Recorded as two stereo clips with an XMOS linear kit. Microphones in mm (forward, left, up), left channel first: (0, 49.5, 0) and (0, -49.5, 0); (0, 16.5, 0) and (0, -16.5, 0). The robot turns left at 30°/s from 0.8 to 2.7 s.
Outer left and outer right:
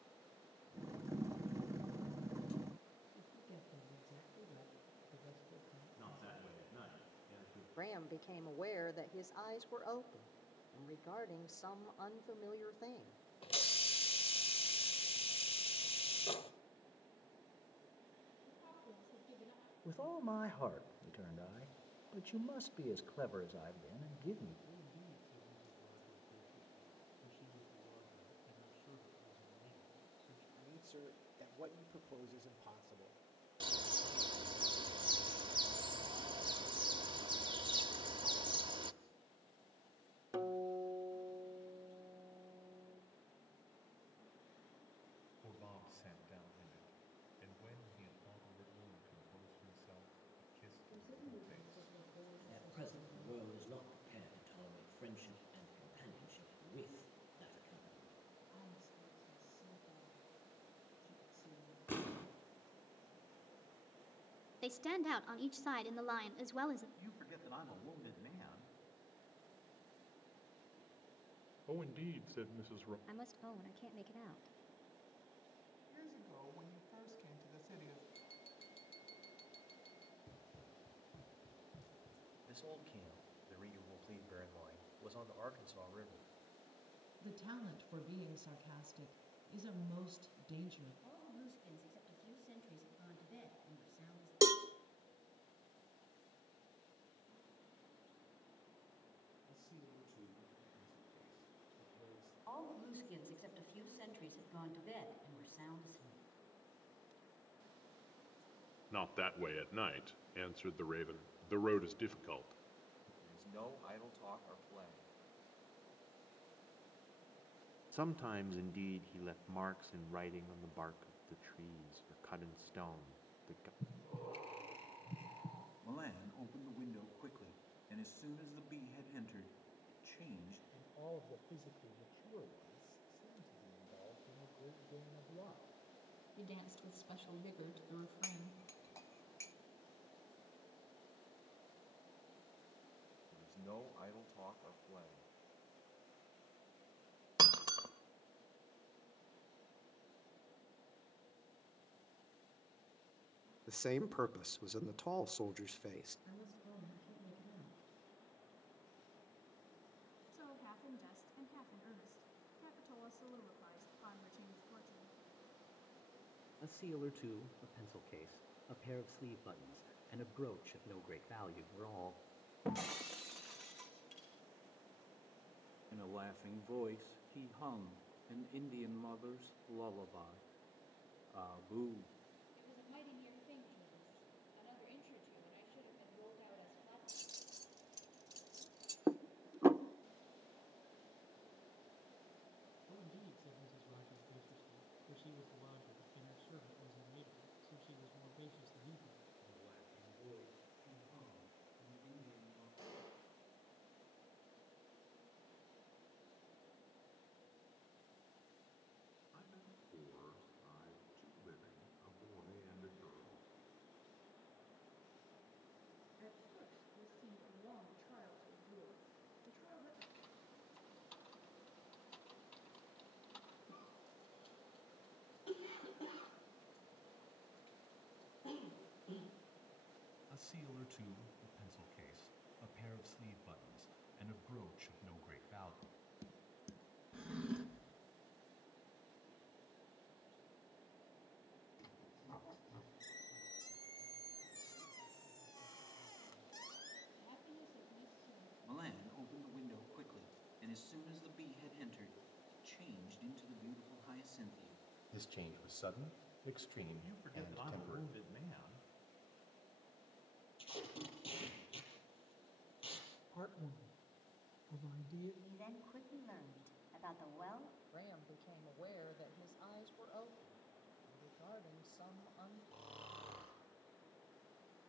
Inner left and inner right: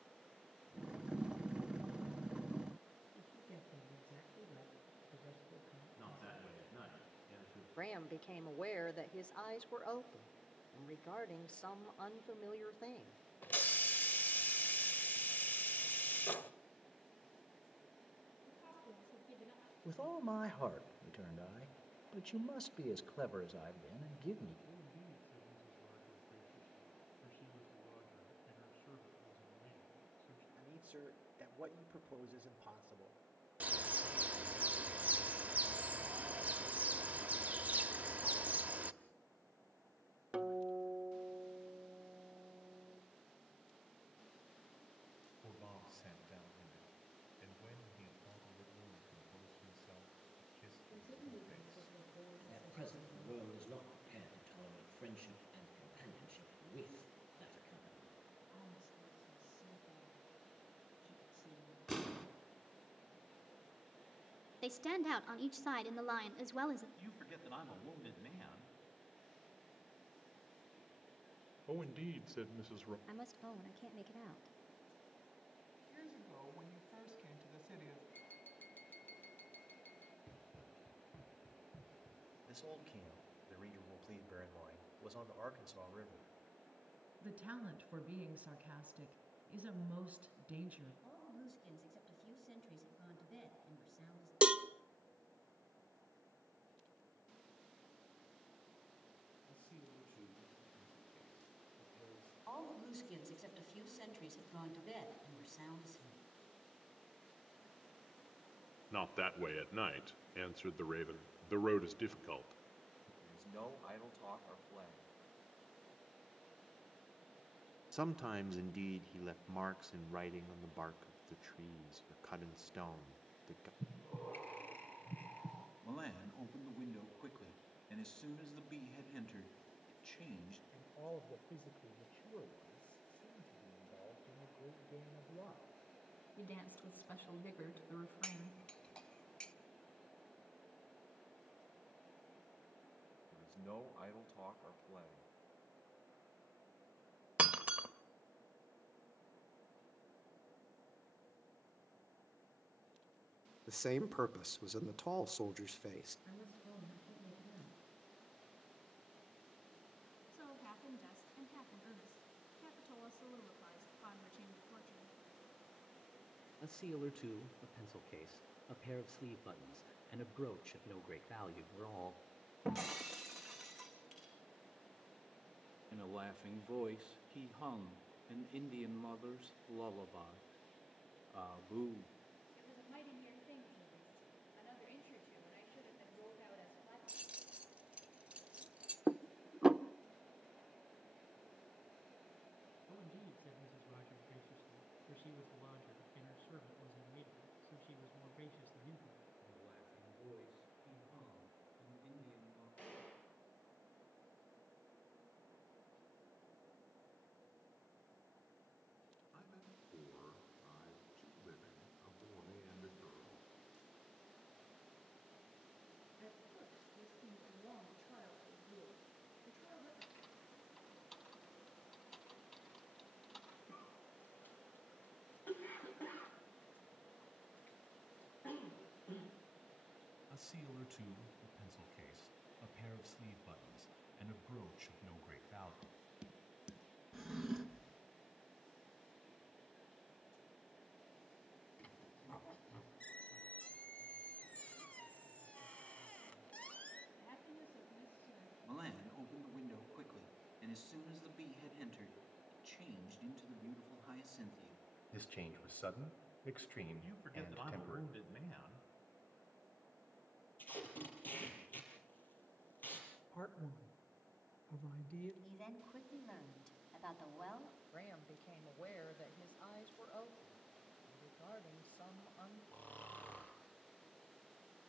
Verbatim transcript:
Graham became aware that his eyes were open and regarding some unfamiliar thing. With all my heart, returned I, but you must be as clever as I've been and give me. I mean, sir, that what you propose is impossible. For Bob sat down in it, and when he had thought a little and composed himself, he kissed his little face. At present, the world is not prepared to tolerate friendship and companionship with that kind. They stand out on each side in the line as well as... You forget that I'm a wounded man. Oh, indeed, said Missus Rowe. I must own, I can't make it out. Years ago, when you first came to the city of... This old camp, the reader will please bear in mind, was on the Arkansas River. The talent for being sarcastic is a most dangerous... All Aleutians except a few sentries have gone to bed and were sound as... Let's see number two, just in case. There's... All the Aleutians except a few sentries have gone to bed and were sound asleep. Not that way at night, answered the raven. The road is difficult. There is no idle talk or play. Sometimes, indeed, he left marks in writing on the bark of the trees, or cut in stone. The Milan opened the window quickly, and as soon as the bee had entered, it changed. And all of the physically mature ones seemed to be involved in a great game of love. He danced with special vigor to the refrain. There is no idle talk or play. The same purpose was in the tall soldier's face. I must own, I can't make it out. So, half in jest and half in earnest, Capitola soliloquized, pondering his fortune. A seal or two, a pencil case, a pair of sleeve buttons, and a brooch of no great value were all. In a laughing voice, he hummed an Indian mother's lullaby. Ah, boo. It was a mighty near thing to this. Another inch or two, and I should have been rolled out as flat. Oh, indeed, said Missus Rogers graciously, for she was the lodger, and her servant was in waiting, so she was more gracious than usual. In a laughing voice, he hummed an Indian mother. I met four, I've two living, a boy and a girl. At first, this seemed a long trial to endure. A trial that... A seal or two, a pencil case, a pair of sleeve buttons, and a brooch of no great value. Milan opened the window quickly, and as soon as the bee had entered, it changed into the beautiful Hyacinthia. This change was sudden, extreme, You forget and that I'm temporary. a wounded man. Part one of ideas. He then quickly learned about the well. Graham became aware that his eyes were open and regarding some un...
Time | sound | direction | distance
3.1 | a man speaking | 40° left (ahead or behind) | 7.5 m
6.0 | a man speaking | 25° left (ahead or behind) | 4.5 m
7.8 | a woman speaking | 35° left (ahead or behind) | 0.9 m
13.4 | a hiss | 70° left (ahead or behind) | 0.5 m
18.5 | a woman speaking | 50° left (ahead or behind) | 7 m
19.9 | a man speaking | 20° left (ahead or behind) | 1.3 m
24.6 | a man speaking | 75° left (ahead or behind) | 5 m
30.6 | a man speaking | 40° right (ahead or behind) | 1.0 m
33.6 | a bird | 55° right (ahead or behind) | 0.8 m
40.3 | a guitar | 30° right (ahead or behind) | 1.4 m
45.4 | a man speaking | 25° left (ahead or behind) | 7 m
50.9 | a woman speaking | 80° left | 8.5 m
52.4 | a man speaking | 25° left (ahead or behind) | 7 m
58.5 | a woman speaking | 35° left (ahead or behind) | 4 m
61.9 | an explosion | 20° left (ahead or behind) | 3.5 m
64.6 | a woman speaking | centre (ahead or behind) | 0.8 m
67.0 | a man speaking | 35° left (ahead or behind) | 4 m
71.7 | a man speaking | 20° right (ahead or behind) | 1.2 m
73.1 | a woman speaking | 5° left (ahead or behind) | 0.8 m
75.9 | a woman speaking | 30° right (ahead or behind) | 3.5 m
78.1 | tapping | 80° left | 2.5 m
80.3 | running footsteps | 50° left (ahead or behind) | 1.9 m
82.5 | a man speaking | 15° right (ahead or behind) | 2 m
87.2 | a woman speaking | 45° right (ahead or behind) | 2 m
91.0 | a woman speaking | 20° left (ahead or behind) | 6 m
94.4 | a cowbell | 35° right (ahead or behind) | 0.7 m
99.5 | a man speaking | 40° left (ahead or behind) | 10 m
102.5 | a woman speaking | 20° left (ahead or behind) | 4.5 m
108.9 | a man speaking | 5° left (ahead or behind) | 0.8 m
113.2 | a man speaking | 5° left (ahead or behind) | 2.5 m
117.9 | a man speaking | 15° right (ahead or behind) | 0.7 m
123.8 | breathing | 80° left | 4.5 m
125.8 | a man speaking | 25° left (ahead or behind) | 2.5 m
130.7 | a man speaking | 50° left (ahead or behind) | 1.7 m
136.4 | a woman speaking | 75° left (ahead or behind) | 3.5 m
138.2 | cutlery clinking | 30° left (ahead or behind) | 0.6 m
143.3 | a man speaking | 30° left (ahead or behind) | 1.5 m
147.4 | breaking glass | 45° right (ahead or behind) | 0.9 m
153.7 | a man speaking | 5° left (ahead or behind) | 0.7 m
156.2 | a woman speaking | 40° left (ahead or behind) | 5.5 m
160.3 | a woman speaking | 35° left (ahead or behind) | 4.5 m
166.6 | a man speaking | 20° left (ahead or behind) | 0.9 m
172.7 | breaking glass | centre (ahead or behind) | 4.5 m
175.9 | a man speaking | 25° right (ahead or behind) | 0.8 m
182.6 | a woman speaking | 85° left | 7 m
187.1 | keys jangling | 40° right (ahead or behind) | 1.4 m
189.1 | dishes clattering | 25° right (ahead or behind) | 0.5 m
192.9 | a man speaking | 70° left (ahead or behind) | 4 m
199.4 | a man speaking | 10° right (ahead or behind) | 8.5 m
202.8 | a gunshot | 55° left (ahead or behind) | 5 m
209.3 | a man speaking | 25° left (ahead or behind) | 5 m
216.2 | a woman speaking | 10° left (ahead or behind) | 8.5 m
220.0 | typing on a keyboard | 20° left (ahead or behind) | 7.5 m
223.7 | a cough | 75° left (ahead or behind) | 4 m
230.3 | a man speaking | 10° right (ahead or behind) | 2 m
235.8 | tapping | 30° right (ahead or behind) | 1.6 m
237.1 | a drawer | 10° right (ahead or behind) | 1.6 m
241.8 | a squeak | 40° left (ahead or behind) | 1.4 m
247.2 | a woman speaking | 75° left (ahead or behind) | 3 m
248.6 | a man speaking | 5° right (ahead or behind) | 4 m
255.1 | a man speaking | 50° left (ahead or behind) | 2 m
257.0 | a man speaking | 35° left (ahead or behind) | 4 m
260.6 | tape being pulled | 65° left (ahead or behind) | 5.5 m
263.3 | a man speaking | 45° left (ahead or behind) | 1.4 m
265.4 | a woman speaking | 25° left (ahead or behind) | 3.5 m
267.9 | a woman speaking | 55° left (ahead or behind) | 2 m
272.7 | snoring | 80° left | 3 m